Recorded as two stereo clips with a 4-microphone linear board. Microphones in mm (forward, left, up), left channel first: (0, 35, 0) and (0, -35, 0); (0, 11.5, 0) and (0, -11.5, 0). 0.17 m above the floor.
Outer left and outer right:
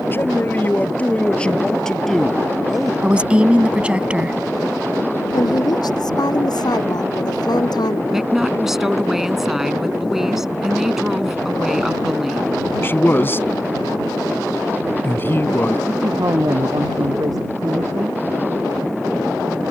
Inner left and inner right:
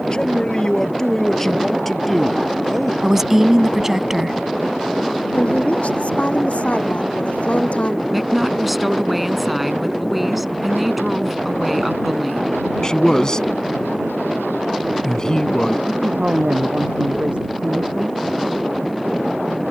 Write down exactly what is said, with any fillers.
Generally, you are doing what you want to do. Oh. I was aiming the projector. When we reached the spot on the sidewalk with the flowing tunnel, McNutt was stowed away inside with Louise, and they drove away up the lane. She was, and he was.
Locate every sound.
0.1 s a man speaking: 30° left (ahead or behind); by 2.9 s 5° right (ahead or behind)
3.0 s a woman speaking: 15° right (ahead or behind)
5.3 s a woman speaking: 75° left (ahead or behind)
8.1 s a woman speaking: 5° right (ahead or behind)
12.8 s a man speaking: 35° left (ahead or behind)
15.9 s a man speaking: 60° right (ahead or behind)